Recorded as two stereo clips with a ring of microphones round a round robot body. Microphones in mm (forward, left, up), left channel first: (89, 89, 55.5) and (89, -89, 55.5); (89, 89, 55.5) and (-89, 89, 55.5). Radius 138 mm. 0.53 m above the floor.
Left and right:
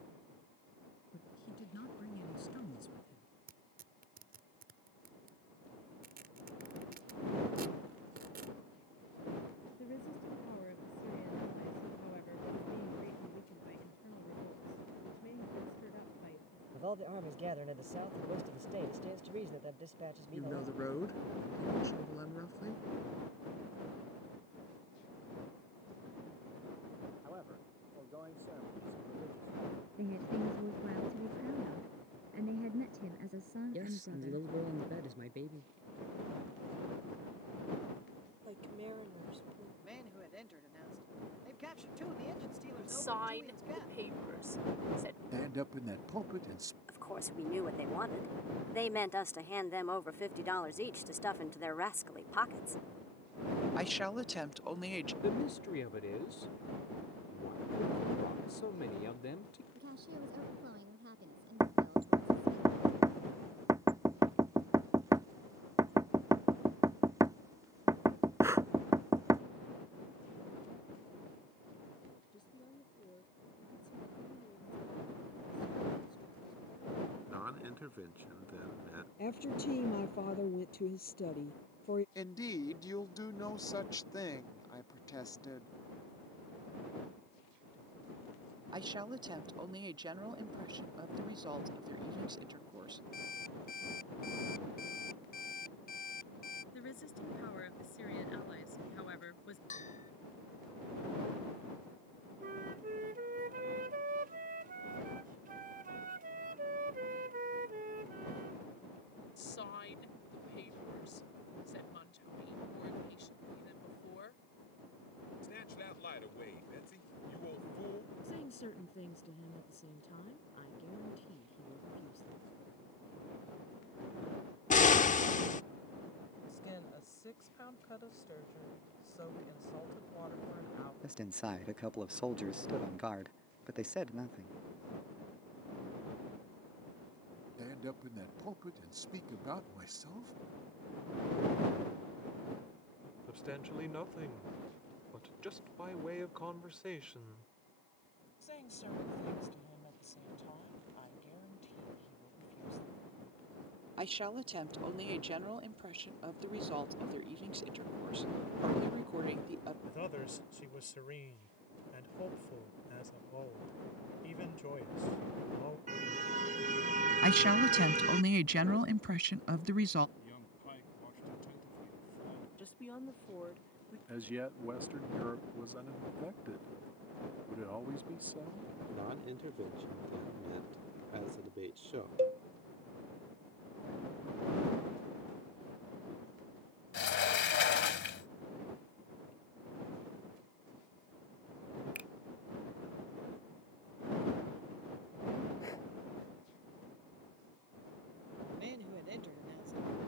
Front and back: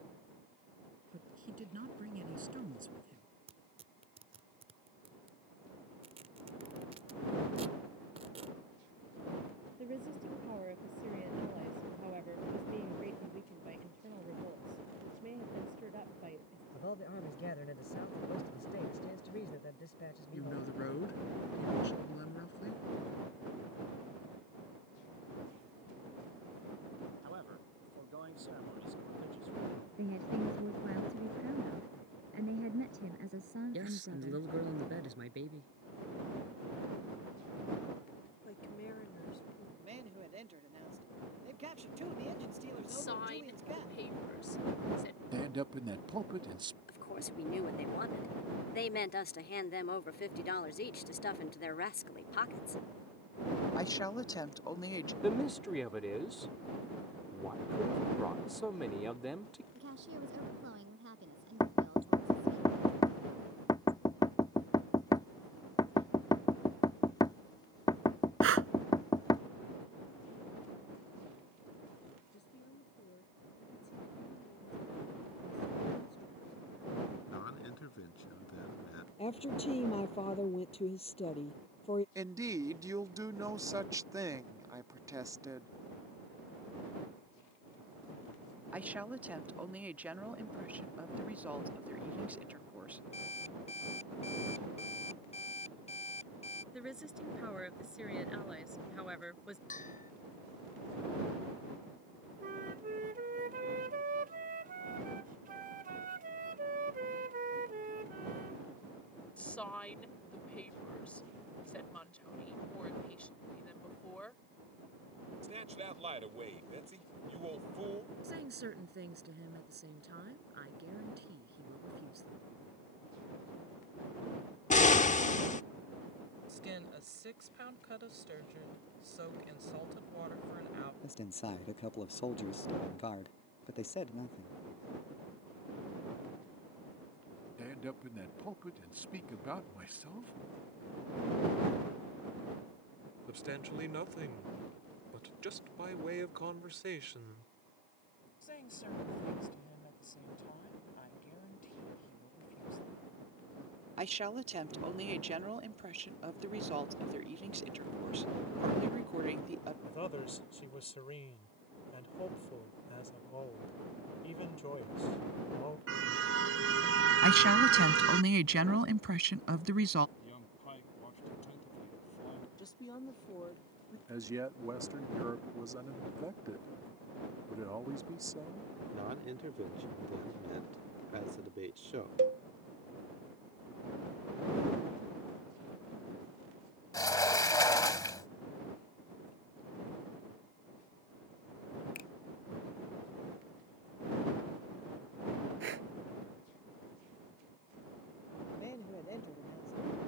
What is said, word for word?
But he did not bring any stones with him. The resisting power of the Syrian allies, however, was being greatly weakened by internal revolts, which may have been stirred up by... With all the armies gathered in the south and west of the state, it stands to reason that that dispatch is being... You know the road? Glen, roughly? However, foregoing ceremonies and religious rites... They had things worthwhile to be proud of, and they had met him as a son yes, and brother. Yes, and the little girl on the bed is my baby. Like mariners. The man who had entered announced, they've captured two of the engine stealers. Sign the papers. Said, stand up in that pulpit and... Of course, we knew what they wanted. They meant us to hand them over fifty dollars each to stuff into their rascally pockets. I shall attempt only a... The mystery of it is, what could have brought so many of them to... The cashier was overflowing with happiness and filled towards Non-intervention then meant... After tea, my father went to his study, for... Indeed, you'll do no such thing, I protested. I shall attempt only a general impression of the result of their evening's intercourse. The resisting power of the Syrian allies, however, was... Sign the papers, said Montoni, more impatiently than before. Snatch that light away, Betsy, you old fool. Saying certain things to him at the same time, I guarantee he will refuse them. Skin a six-pound cut of sturgeon, soak in salted water for an hour. Just inside, a couple of soldiers stood on guard, but they said nothing. Stand up in that pulpit and speak about myself? Substantially nothing, but just by way of conversation. Saying certain things to him at the same time, I guarantee he will refuse them. I shall attempt only a general impression of the result of their evening's intercourse, only recording the up. With others, she was serene and hopeful as of old, even joyous. Oh. I shall attempt only a general impression of the result. Young Pike watched attentively the flight. Just beyond the ford. As yet, Western Europe was uninfected. Would it always be so? Non-intervention then meant, as the debate showed.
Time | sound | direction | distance
1.1 | a woman speaking | 140° left | ?
3.5 | tearing paper | 120° right | ?
9.8 | a woman speaking | 135° left | ?
16.7 | a man speaking | 40° right | ?
20.3 | a woman speaking | 15° left | ?
27.2 | a man speaking | 170° right | ?
30.0 | a woman speaking | 140° right | ?
33.7 | a man speaking | 150° right | ?
38.5 | a woman speaking | 35° right | ?
39.8 | a man speaking | 175° right | ?
42.9 | a woman speaking | 15° right | ?
45.3 | a man speaking | 145° right | ?
46.9 | a woman speaking | 15° left | ?
53.8 | a woman speaking | straight ahead | ?
55.2 | a man speaking | 90° left | ?
59.7 | a woman speaking | 140° right | ?
61.6 | knocking | 40° right | ?
68.4 | breathing | 170° right | ?
72.3 | a woman speaking | 25° left | ?
77.3 | a man speaking | 10° right | ?
79.2 | a woman speaking | 55° left | ?
82.2 | a woman speaking | 130° left | ?
88.7 | a woman speaking | 110° right | ?
93.1 | an alarm clock | 55° left | ?
96.7 | a woman speaking | 95° left | ?
99.7 | a bell | 45° left | ?
102.4 | a flute | 135° right | ?
109.4 | a woman speaking | 85° left | ?
115.4 | a man speaking | 130° left | ?
118.2 | a woman speaking | 155° left | ?
124.7 | an explosion | 45° left | ?
126.5 | a woman speaking | 165° left | ?
131.0 | a man speaking | 10° right | ?
137.6 | a man speaking | 110° right | ?
143.3 | a man speaking | 175° right | ?
148.4 | a woman speaking | 40° left | ?
154.0 | a woman speaking | 140° right | ?
159.8 | a man speaking | 55° left | ?
165.9 | a car horn | 155° right | ?
167.2 | a woman speaking | 140° right | ?
170.2 | a man speaking | 50° left | ?
172.6 | a woman speaking | 20° left | ?
174.1 | a man speaking | 155° right | ?
178.9 | a man speaking | 135° right | ?
182.2 | a cowbell | 150° right | ?
186.9 | a sliding door | 70° left | ?
191.9 | a finger snap | 10° right | ?
195.6 | breathing | 165° left | ?
198.5 | a man speaking | 80° right | ?